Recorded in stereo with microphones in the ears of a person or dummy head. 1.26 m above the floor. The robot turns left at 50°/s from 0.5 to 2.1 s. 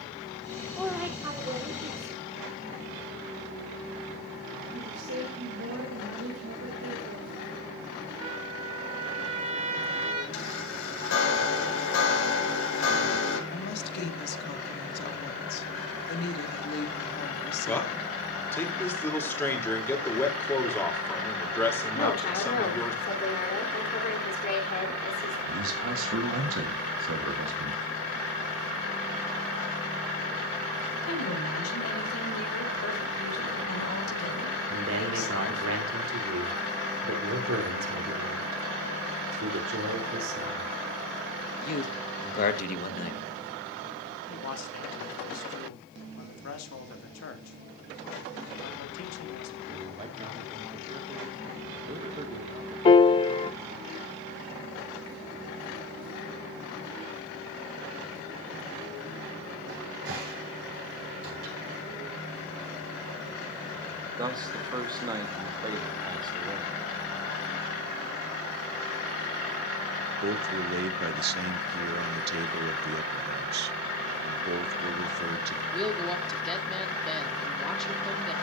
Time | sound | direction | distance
0.8 | a woman speaking | 5° left | 3.5 m
4.7 | a woman speaking | 85° right | 4 m
8.2 | a trumpet | 35° right (ahead or behind) | 7 m
10.3 | a chime | 70° left (ahead or behind) | 8 m
13.5 | a woman speaking | 55° left (ahead or behind) | 2.5 m
17.6 | a man speaking | 10° left (ahead or behind) | 3.5 m
21.9 | a woman speaking | 45° left (ahead or behind) | 4 m
25.5 | a man speaking | 80° right | 1.6 m
31.0 | a woman speaking | 80° left | 6 m
34.7 | a man speaking | 85° right | 4 m
41.6 | a man speaking | 45° left (ahead or behind) | 1.8 m
44.3 | a man speaking | 75° left (ahead or behind) | 2.5 m
49.7 | a man speaking | 40° right (ahead or behind) | 2.5 m
52.9 | a piano | 25° left (ahead or behind) | 0.6 m
59.7 | a cupboard door | 85° right | 6.5 m
64.2 | a man speaking | 25° right (ahead or behind) | 1.5 m
70.2 | a man speaking | 50° right (ahead or behind) | 0.7 m
75.7 | a woman speaking | centre (ahead or behind) | 3 m